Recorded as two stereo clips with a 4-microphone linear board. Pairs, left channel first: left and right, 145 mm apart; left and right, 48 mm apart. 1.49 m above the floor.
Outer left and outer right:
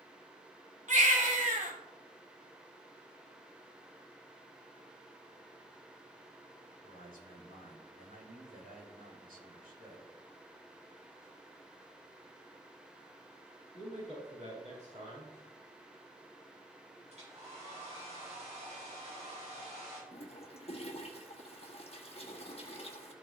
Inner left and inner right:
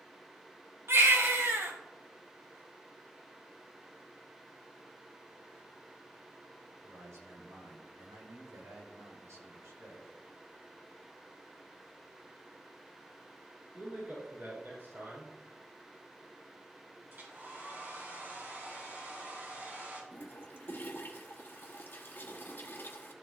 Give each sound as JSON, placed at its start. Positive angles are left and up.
{"t": 0.9, "sound": "a baby crying", "side_deg": -60, "distance_m": 2.5}
{"t": 6.8, "sound": "a man speaking", "side_deg": -80, "distance_m": 5.0}
{"t": 13.7, "sound": "a man speaking", "side_deg": -55, "distance_m": 4.0}
{"t": 17.1, "sound": "a hair dryer", "side_deg": -50, "distance_m": 4.5}
{"t": 20.1, "sound": "a toilet flushing", "side_deg": 45, "distance_m": 1.5}